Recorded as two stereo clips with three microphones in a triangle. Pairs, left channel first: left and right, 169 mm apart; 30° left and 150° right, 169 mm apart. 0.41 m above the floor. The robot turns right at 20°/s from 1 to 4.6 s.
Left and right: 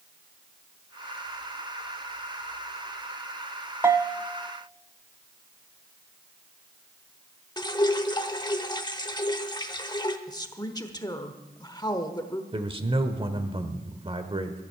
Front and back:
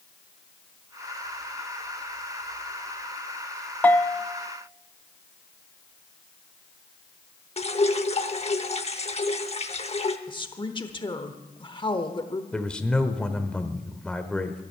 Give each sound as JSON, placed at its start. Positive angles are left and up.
{"t": 3.8, "sound": "a bell", "azimuth_deg": -35, "distance_m": 0.6}
{"t": 7.6, "sound": "dripping", "azimuth_deg": 45, "distance_m": 0.7}
{"t": 10.3, "sound": "a woman speaking", "azimuth_deg": 50, "distance_m": 1.0}
{"t": 12.5, "sound": "a man speaking", "azimuth_deg": -50, "distance_m": 1.0}